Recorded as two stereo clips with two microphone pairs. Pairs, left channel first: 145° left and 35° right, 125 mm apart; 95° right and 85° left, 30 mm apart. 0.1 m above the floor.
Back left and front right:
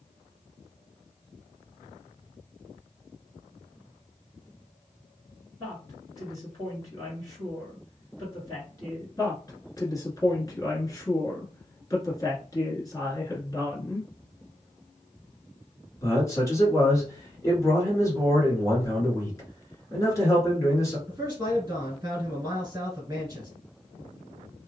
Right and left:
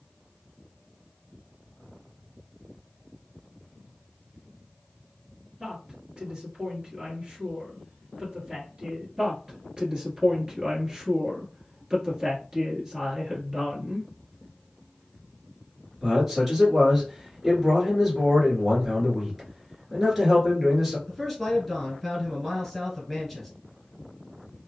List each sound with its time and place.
5.6 s a woman speaking: 110° left, 1.9 m
9.2 s a woman speaking: 125° left, 1.5 m
16.0 s a man speaking: 155° left, 1.9 m
21.1 s a man speaking: 20° right, 1.7 m